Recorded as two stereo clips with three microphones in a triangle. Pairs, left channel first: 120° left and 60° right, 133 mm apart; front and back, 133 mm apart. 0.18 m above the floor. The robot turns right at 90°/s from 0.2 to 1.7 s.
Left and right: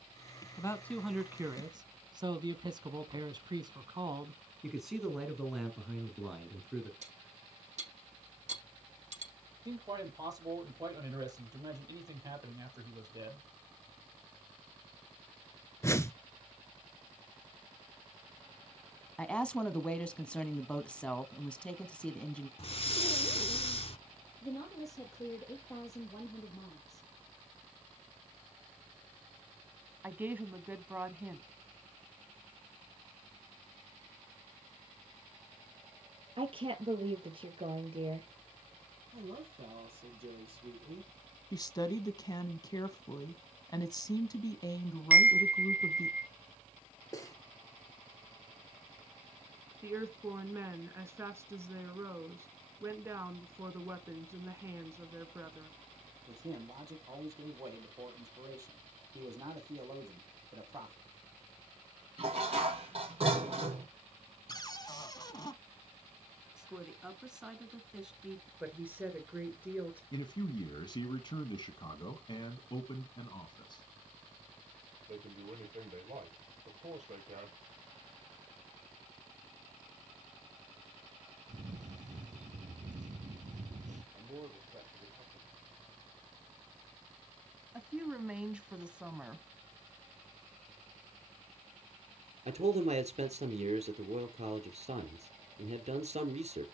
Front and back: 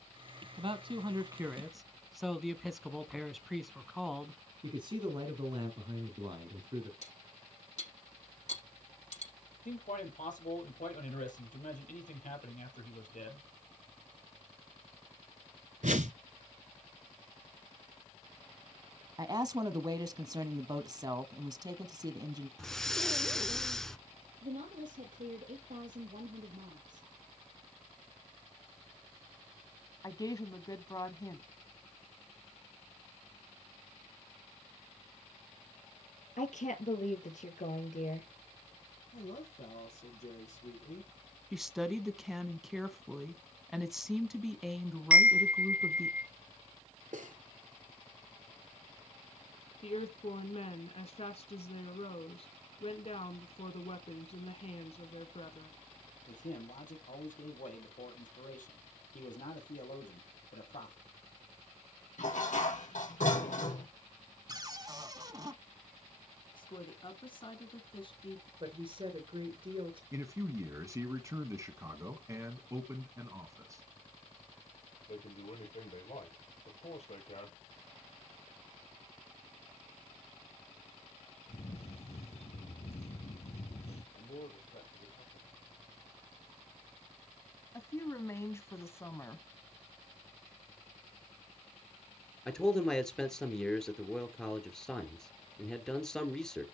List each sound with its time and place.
0.6 s a man speaking: 165° left, 1.2 m; by 4.4 s 90° right, 1.2 m
4.6 s a man speaking: 145° right, 2 m
7.0 s cutlery clinking: 30° right, 5 m
9.7 s a man speaking: straight ahead, 5.5 m
15.8 s a whoosh: 175° right, 0.8 m
19.2 s a woman speaking: 165° right, 1.2 m
22.6 s breathing: 85° left, 0.6 m
24.4 s a woman speaking: 175° right, 6 m
30.0 s a woman speaking: straight ahead, 1.1 m
36.4 s a woman speaking: 15° right, 3.5 m
39.1 s a man speaking: 20° right, 4.5 m
41.5 s a woman speaking: 95° left, 1.2 m
45.1 s a chime: 115° right, 1.1 m
47.1 s cutlery clinking: 175° right, 2.5 m
49.8 s a woman speaking: 5° left, 2 m
56.3 s a man speaking: 5° left, 5 m
62.2 s dishes clattering: 20° right, 4.5 m
64.5 s a cupboard door: 150° left, 1.1 m
66.6 s a woman speaking: 25° left, 2 m
68.6 s a woman speaking: 135° right, 3.5 m
70.1 s a man speaking: 135° left, 1.6 m
75.1 s a man speaking: 35° right, 5 m
81.5 s a camera shutter: 40° right, 1.4 m
84.1 s a man speaking: straight ahead, 4.5 m
87.7 s a woman speaking: 10° left, 1.0 m
92.5 s a man speaking: 85° right, 2.5 m